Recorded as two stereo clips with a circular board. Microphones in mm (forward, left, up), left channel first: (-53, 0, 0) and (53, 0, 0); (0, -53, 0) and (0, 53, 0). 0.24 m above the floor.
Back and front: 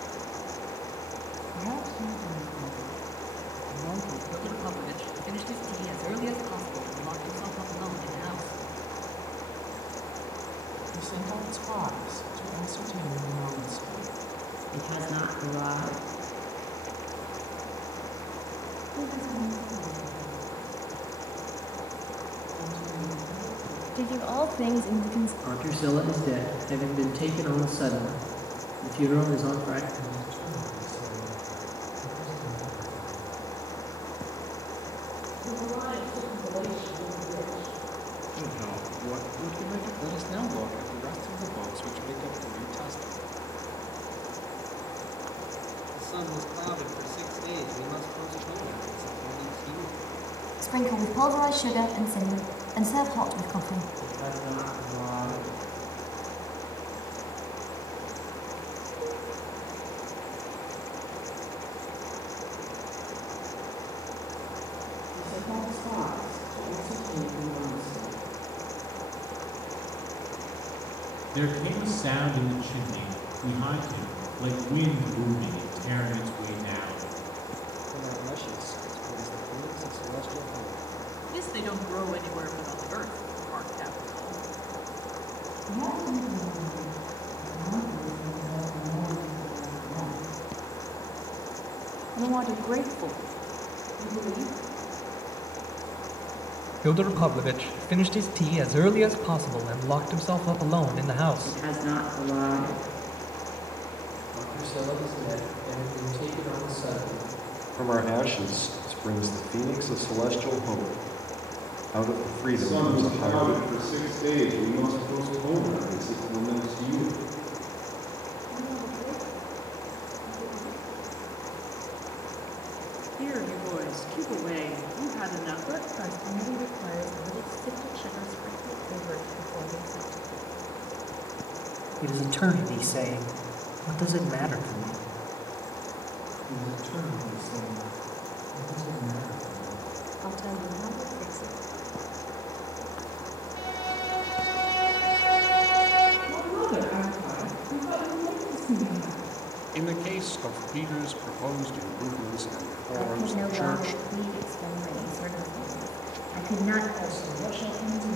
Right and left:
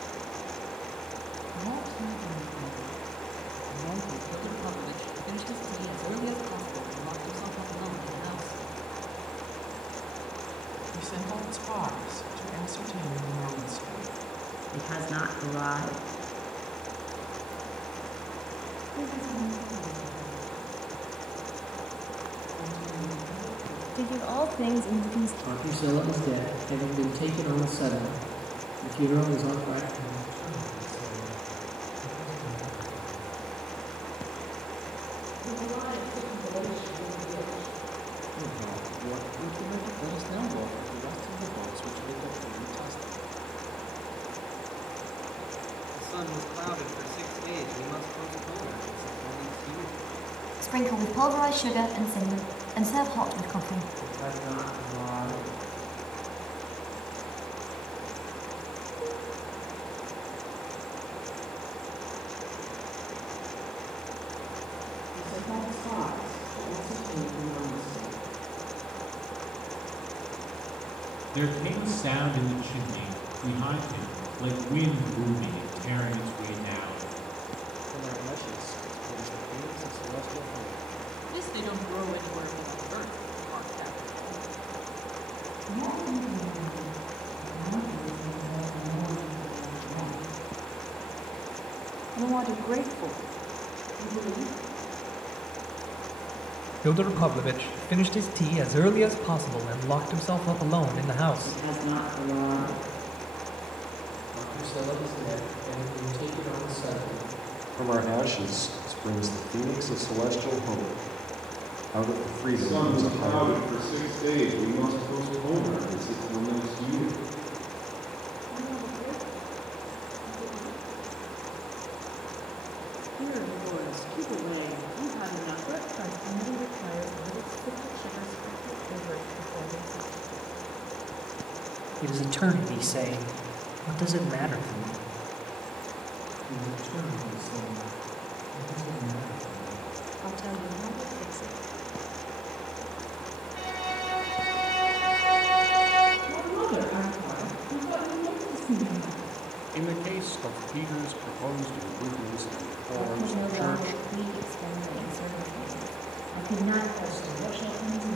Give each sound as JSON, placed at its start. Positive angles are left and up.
{"t": 1.6, "sound": "a woman speaking", "azimuth_deg": 75, "distance_m": 1.8}
{"t": 4.3, "sound": "a man speaking", "azimuth_deg": 65, "distance_m": 2.5}
{"t": 10.9, "sound": "a woman speaking", "azimuth_deg": 10, "distance_m": 1.9}
{"t": 14.7, "sound": "a woman speaking", "azimuth_deg": -5, "distance_m": 3.0}
{"t": 19.0, "sound": "a woman speaking", "azimuth_deg": 35, "distance_m": 2.0}
{"t": 22.6, "sound": "a woman speaking", "azimuth_deg": 35, "distance_m": 5.5}
{"t": 23.9, "sound": "a woman speaking", "azimuth_deg": -130, "distance_m": 1.0}
{"t": 25.4, "sound": "a man speaking", "azimuth_deg": 75, "distance_m": 2.5}
{"t": 30.0, "sound": "a man speaking", "azimuth_deg": 20, "distance_m": 7.5}
{"t": 35.4, "sound": "a woman speaking", "azimuth_deg": 50, "distance_m": 8.5}
{"t": 38.4, "sound": "a man speaking", "azimuth_deg": 80, "distance_m": 2.5}
{"t": 40.0, "sound": "a man speaking", "azimuth_deg": 85, "distance_m": 1.5}
{"t": 46.0, "sound": "a man speaking", "azimuth_deg": 20, "distance_m": 2.0}
{"t": 50.6, "sound": "a woman speaking", "azimuth_deg": -160, "distance_m": 1.7}
{"t": 54.0, "sound": "a woman speaking", "azimuth_deg": 30, "distance_m": 7.0}
{"t": 59.0, "sound": "a cowbell", "azimuth_deg": 10, "distance_m": 3.0}
{"t": 65.2, "sound": "a woman speaking", "azimuth_deg": 40, "distance_m": 3.5}
{"t": 71.3, "sound": "a man speaking", "azimuth_deg": 30, "distance_m": 2.0}
{"t": 77.9, "sound": "a man speaking", "azimuth_deg": 30, "distance_m": 2.5}
{"t": 81.3, "sound": "a woman speaking", "azimuth_deg": 120, "distance_m": 1.6}
{"t": 85.7, "sound": "a woman speaking", "azimuth_deg": 95, "distance_m": 6.5}
{"t": 92.2, "sound": "a woman speaking", "azimuth_deg": 45, "distance_m": 1.5}
{"t": 96.8, "sound": "a man speaking", "azimuth_deg": -50, "distance_m": 1.0}
{"t": 101.4, "sound": "a woman speaking", "azimuth_deg": 80, "distance_m": 3.0}
{"t": 104.3, "sound": "a man speaking", "azimuth_deg": 50, "distance_m": 9.0}
{"t": 107.8, "sound": "a man speaking", "azimuth_deg": 115, "distance_m": 1.8}
{"t": 112.5, "sound": "a man speaking", "azimuth_deg": 50, "distance_m": 4.5}
{"t": 118.5, "sound": "a woman speaking", "azimuth_deg": 35, "distance_m": 5.0}
{"t": 123.2, "sound": "a woman speaking", "azimuth_deg": 95, "distance_m": 2.0}
{"t": 125.7, "sound": "a woman speaking", "azimuth_deg": 80, "distance_m": 1.0}
{"t": 132.0, "sound": "a man speaking", "azimuth_deg": 165, "distance_m": 1.1}
{"t": 136.5, "sound": "a man speaking", "azimuth_deg": 70, "distance_m": 5.0}
{"t": 140.2, "sound": "a woman speaking", "azimuth_deg": -175, "distance_m": 1.1}
{"t": 143.6, "sound": "a violin", "azimuth_deg": -175, "distance_m": 1.7}
{"t": 146.3, "sound": "a woman speaking", "azimuth_deg": 65, "distance_m": 5.0}
{"t": 149.7, "sound": "a man speaking", "azimuth_deg": 100, "distance_m": 1.0}
{"t": 152.9, "sound": "a woman speaking", "azimuth_deg": 110, "distance_m": 2.5}
{"t": 156.9, "sound": "a woman speaking", "azimuth_deg": 90, "distance_m": 8.0}